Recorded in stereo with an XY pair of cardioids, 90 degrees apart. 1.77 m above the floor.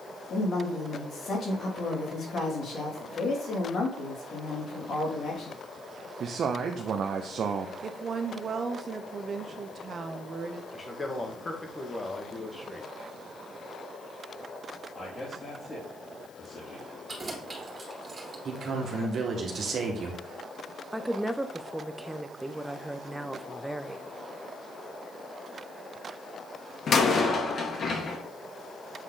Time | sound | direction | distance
0.3 | a woman speaking | 55° left | 3.5 m
6.2 | a man speaking | 65° right | 0.7 m
7.8 | a woman speaking | 55° right | 1.1 m
10.7 | a man speaking | 20° left | 1.9 m
14.9 | a man speaking | 35° left | 3 m
17.1 | keys jangling | 35° right | 3 m
18.4 | a man speaking | 65° right | 1.9 m
20.9 | a woman speaking | 15° right | 0.8 m
26.9 | a door slam | 55° left | 2.5 m